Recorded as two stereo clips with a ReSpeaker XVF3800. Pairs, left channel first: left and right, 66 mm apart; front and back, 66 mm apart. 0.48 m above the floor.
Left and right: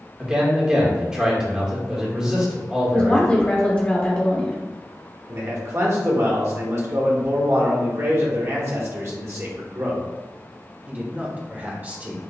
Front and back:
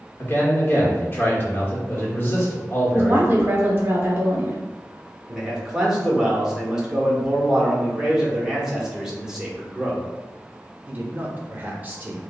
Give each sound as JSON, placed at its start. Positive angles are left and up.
{"t": 0.2, "sound": "a man speaking", "azimuth_deg": -20, "distance_m": 1.1}
{"t": 2.9, "sound": "a woman speaking", "azimuth_deg": 150, "distance_m": 0.9}
{"t": 5.3, "sound": "a man speaking", "azimuth_deg": -105, "distance_m": 1.1}
{"t": 10.9, "sound": "a man speaking", "azimuth_deg": -140, "distance_m": 0.8}